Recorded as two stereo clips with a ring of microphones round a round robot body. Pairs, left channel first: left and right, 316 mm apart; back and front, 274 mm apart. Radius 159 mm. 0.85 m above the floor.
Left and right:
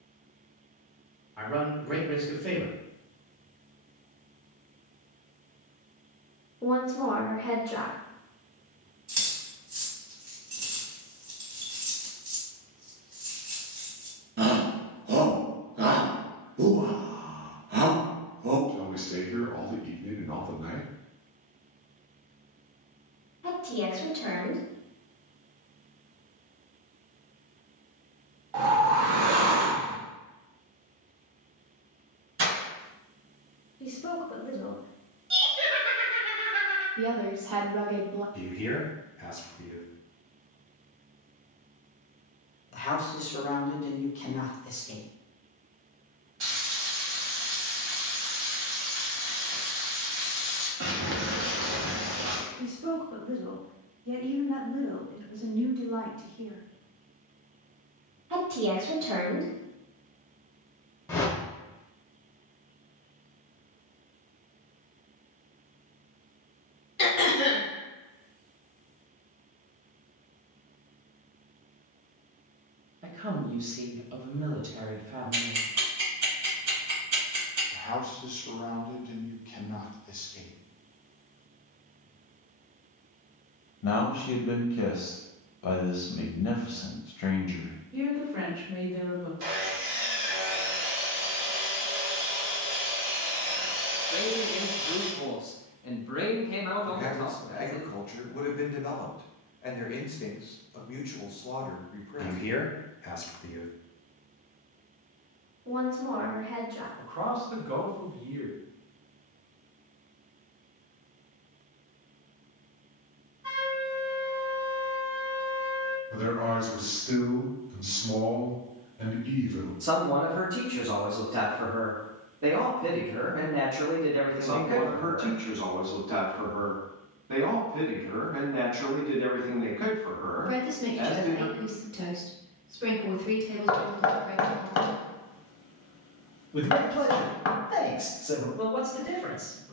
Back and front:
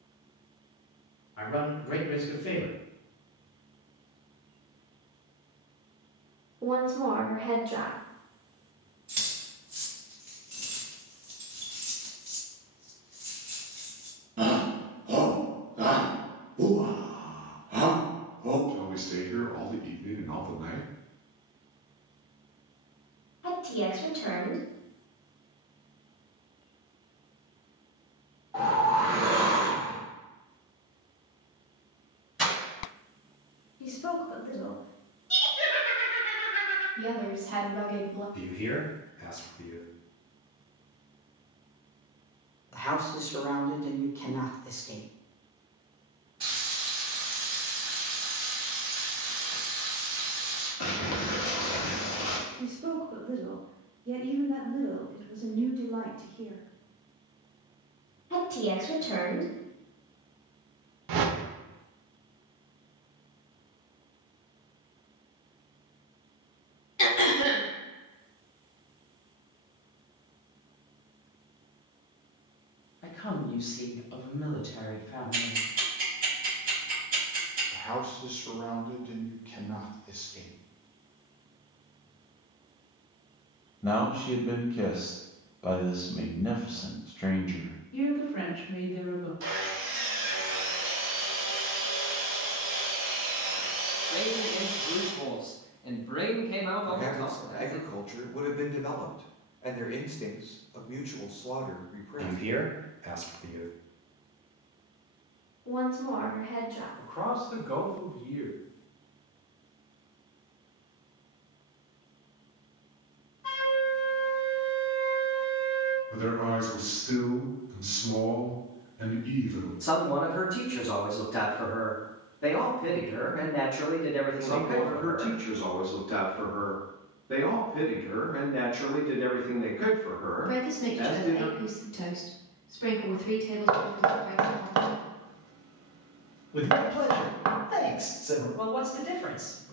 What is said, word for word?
I run great risk of failure. Once more her head dropped. Ah, oh, ah, ooh, ah, ah, oh. Shall we stay here all the evening and all the night? Had T X returned? She spoke but little. The others had rugged blood. "Do you hear?" asked the youth. The house is surrounded and you cannot escape. She spoke but little, yet even that little it was a new delight to hear. Had T X returned? I come, you see, of a military family. The house is surrounded and you cannot escape. Now she had been kissed by this magnificent stranger. Here the French made their abode. Raining against brute force, and Brain came out on the top. Perhaps agriculture would have been developed, and their instincts of mutual slaughter repressed. "Do you hear?" asked the youth. Once more her head dropped. Across the gulf of years. Their eyes were still and small and evil. Some one of her teachers always looked out for her. They all pitied her and naturally did everything they could for her. Some one of her teachers always looked out for her. They all pitied her and naturally did everything they could for her. Spread this mixture over eight her... pieces of toast. Sprinkle with three tablespoons of grated parmesan. With great pleasure. Thanks, said... Well, what's the difference?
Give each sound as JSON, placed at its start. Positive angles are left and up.
{"t": 1.4, "sound": "a man speaking", "azimuth_deg": 180, "distance_m": 1.0}
{"t": 6.6, "sound": "a woman speaking", "azimuth_deg": 30, "distance_m": 0.6}
{"t": 9.1, "sound": "keys jangling", "azimuth_deg": -65, "distance_m": 1.7}
{"t": 14.4, "sound": "a shout", "azimuth_deg": -50, "distance_m": 0.7}
{"t": 18.7, "sound": "a man speaking", "azimuth_deg": -15, "distance_m": 0.8}
{"t": 23.4, "sound": "a woman speaking", "azimuth_deg": 155, "distance_m": 1.7}
{"t": 28.5, "sound": "a whoosh", "azimuth_deg": -80, "distance_m": 0.6}
{"t": 32.4, "sound": "breaking glass", "azimuth_deg": -90, "distance_m": 1.5}
{"t": 33.8, "sound": "a woman speaking", "azimuth_deg": 160, "distance_m": 0.6}
{"t": 35.3, "sound": "laughter", "azimuth_deg": -145, "distance_m": 0.8}
{"t": 37.0, "sound": "a woman speaking", "azimuth_deg": -55, "distance_m": 1.0}
{"t": 38.3, "sound": "a man speaking", "azimuth_deg": 165, "distance_m": 1.8}
{"t": 42.7, "sound": "a man speaking", "azimuth_deg": 115, "distance_m": 0.7}
{"t": 46.4, "sound": "frying", "azimuth_deg": -75, "distance_m": 1.4}
{"t": 50.8, "sound": "crumpling", "azimuth_deg": -145, "distance_m": 0.6}
{"t": 52.6, "sound": "a woman speaking", "azimuth_deg": -60, "distance_m": 1.4}
{"t": 58.3, "sound": "a woman speaking", "azimuth_deg": -115, "distance_m": 1.4}
{"t": 61.1, "sound": "a whoosh", "azimuth_deg": 10, "distance_m": 0.6}
{"t": 67.0, "sound": "throat clearing", "azimuth_deg": 140, "distance_m": 1.3}
{"t": 73.0, "sound": "a woman speaking", "azimuth_deg": -145, "distance_m": 0.7}
{"t": 75.3, "sound": "ticking", "azimuth_deg": -60, "distance_m": 1.0}
{"t": 77.7, "sound": "a man speaking", "azimuth_deg": 105, "distance_m": 0.6}
{"t": 83.8, "sound": "a man speaking", "azimuth_deg": 105, "distance_m": 0.6}
{"t": 87.9, "sound": "a woman speaking", "azimuth_deg": -165, "distance_m": 1.5}
{"t": 89.4, "sound": "sawing", "azimuth_deg": -40, "distance_m": 1.2}
{"t": 94.1, "sound": "a man speaking", "azimuth_deg": 110, "distance_m": 0.9}
{"t": 96.9, "sound": "a man speaking", "azimuth_deg": 125, "distance_m": 0.7}
{"t": 102.2, "sound": "a man speaking", "azimuth_deg": 55, "distance_m": 0.6}
{"t": 105.7, "sound": "a woman speaking", "azimuth_deg": -145, "distance_m": 1.3}
{"t": 107.0, "sound": "a man speaking", "azimuth_deg": -90, "distance_m": 1.0}
{"t": 113.4, "sound": "a flute", "azimuth_deg": -165, "distance_m": 0.9}
{"t": 116.1, "sound": "a man speaking", "azimuth_deg": -25, "distance_m": 1.5}
{"t": 119.8, "sound": "a man speaking", "azimuth_deg": -150, "distance_m": 1.0}
{"t": 124.4, "sound": "a man speaking", "azimuth_deg": -70, "distance_m": 1.2}
{"t": 130.4, "sound": "a woman speaking", "azimuth_deg": -165, "distance_m": 2.0}
{"t": 133.7, "sound": "knocking", "azimuth_deg": 40, "distance_m": 0.6}
{"t": 136.5, "sound": "a man speaking", "azimuth_deg": 165, "distance_m": 1.5}
{"t": 138.6, "sound": "a man speaking", "azimuth_deg": 180, "distance_m": 1.5}